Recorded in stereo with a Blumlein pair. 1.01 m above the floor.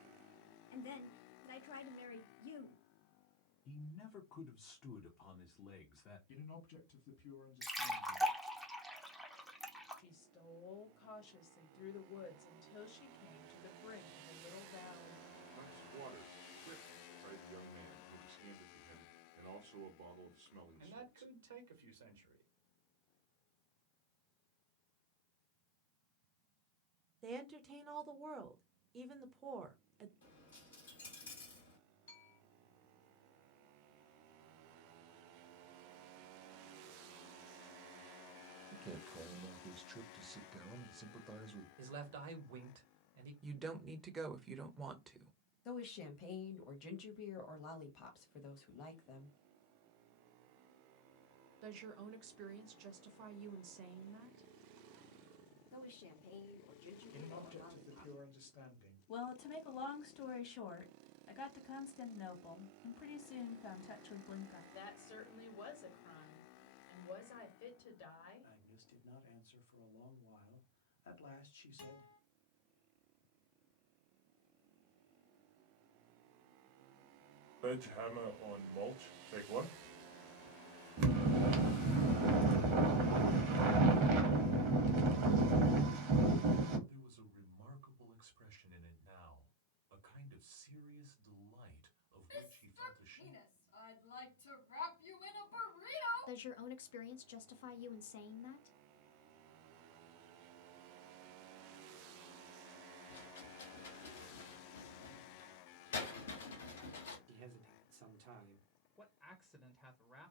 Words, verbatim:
And then, did I try to marry you? He never could have stood upon his legs that... In an object of the pure understanding. She stole cautiously through the woods until she came to the brink of a little valley. Nice water, quick, cried the young man who was handed to him, and also a bottle of smelling salts. And that couldn't take a few centuries. They entertain all the world, even the poor. A You can't call him off his trip to sit down and sympathize with... His left eye winked, and he... You don't need to go if you don't want to. So is champagne, or ginger beer, or lollipops for those who like them. Does your own experience justify you in saying that? So is champagne, or ginger beer, or lollipops. In an object of the pure understanding. Well, to make a long story short, I got to Constantinople, and pretty soon found touch with Blinka. That certainly was a crime. And was I fit to die? Agnes did not answer for a long while. At last she said, Sledgehammer on mulch, take one. There was a remarkable expression in it now, a kind of serious delight of which he felt ashamed. I'd like to wrap you in a burrito! Does your own experience justify you in saying that? He hesitated some time. What accident hath wrapped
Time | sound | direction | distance
0.7 | a woman speaking | 60° left | 0.7 m
3.6 | a man speaking | 35° left | 0.6 m
6.3 | a man speaking | 50° left | 1.6 m
7.6 | a splash | straight ahead | 0.5 m
10.0 | a woman speaking | 35° left | 0.9 m
15.5 | a man speaking | 55° right | 0.7 m
20.8 | a man speaking | 65° right | 0.9 m
27.2 | a woman speaking | 25° right | 0.6 m
30.2 | a dropped coin | 70° left | 1.3 m
32.1 | a bell | 65° left | 1.3 m
38.7 | a man speaking | 10° right | 0.7 m
41.8 | a man speaking | 55° right | 0.8 m
43.4 | a woman speaking | 15° right | 0.6 m
45.6 | a woman speaking | 35° left | 1.0 m
51.6 | a woman speaking | 40° right | 0.7 m
55.7 | a woman speaking | 55° left | 0.9 m
57.1 | a man speaking | 55° left | 1.2 m
59.1 | a woman speaking | 35° left | 1.0 m
64.7 | a woman speaking | 55° left | 1.2 m
68.4 | a man speaking | 65° left | 0.9 m
71.8 | a guitar | 50° left | 1.4 m
77.6 | hammering | 45° right | 0.8 m
81.0 | snoring | 40° right | 0.8 m
86.9 | a man speaking | 60° right | 0.9 m
92.3 | a shout | 70° left | 1.0 m
96.3 | a woman speaking | 60° left | 0.5 m
103.1 | a rattle | 65° left | 0.8 m
107.3 | a man speaking | 50° right | 0.6 m
109.0 | a man speaking | 10° left | 0.7 m